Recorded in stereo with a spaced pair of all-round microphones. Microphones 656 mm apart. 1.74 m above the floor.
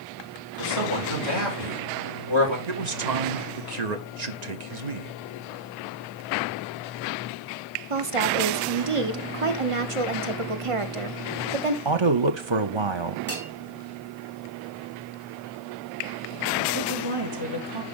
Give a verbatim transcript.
Someone come to have me. Wherever it was time the curate should take his leave. Falstaff is, indeed, quite a natural and typical character, but then Otto looked for a while.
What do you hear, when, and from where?
0.6 s a man speaking: 45° right (ahead or behind), 5.5 m
2.7 s a man speaking: 85° right, 1.3 m
7.9 s a woman speaking: 50° right (ahead or behind), 1.2 m
11.8 s a man speaking: 45° right (ahead or behind), 1.2 m
13.3 s a bell: 15° right (ahead or behind), 3 m
16.7 s a woman speaking: 35° right (ahead or behind), 3.5 m